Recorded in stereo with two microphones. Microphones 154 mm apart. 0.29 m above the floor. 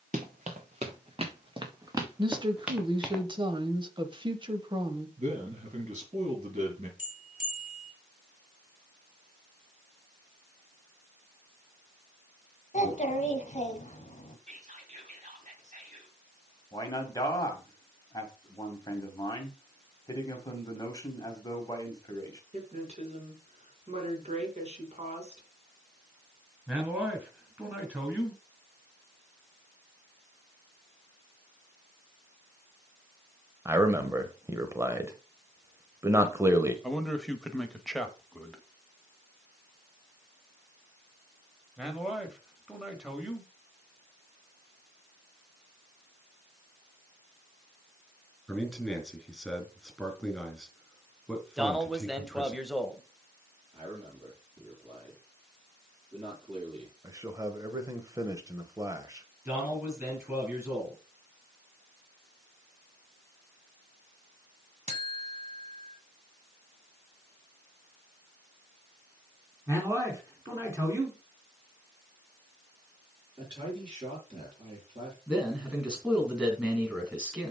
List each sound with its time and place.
0.1 s running footsteps: 55° right (ahead or behind), 1.9 m; by 3.2 s centre (ahead or behind), 1.8 m
2.2 s a woman speaking: 30° right (ahead or behind), 1.0 m
5.2 s a man speaking: 45° right (ahead or behind), 4.5 m
7.0 s a bell: 60° right (ahead or behind), 2.5 m
12.7 s a child speaking: 50° left (ahead or behind), 1.6 m
14.5 s whispering: 50° right (ahead or behind), 2.5 m
16.7 s a man speaking: 25° left (ahead or behind), 1.9 m
22.5 s a woman speaking: 45° right (ahead or behind), 3.5 m
26.7 s a man speaking: 15° right (ahead or behind), 4 m
33.6 s a man speaking: 20° right (ahead or behind), 0.9 m
36.8 s a man speaking: 5° left (ahead or behind), 1.0 m
41.8 s a man speaking: 5° right (ahead or behind), 1.6 m
48.5 s a man speaking: centre (ahead or behind), 3 m
51.6 s a man speaking: centre (ahead or behind), 1.1 m
53.7 s a man speaking: 35° right (ahead or behind), 5 m
57.0 s a man speaking: 20° right (ahead or behind), 1.0 m
59.5 s a man speaking: 15° right (ahead or behind), 5.5 m
64.9 s a buzzer: 45° right (ahead or behind), 1.6 m
69.7 s a man speaking: 20° right (ahead or behind), 3 m
73.4 s a man speaking: 30° right (ahead or behind), 4.5 m
75.3 s a man speaking: 5° right (ahead or behind), 3.5 m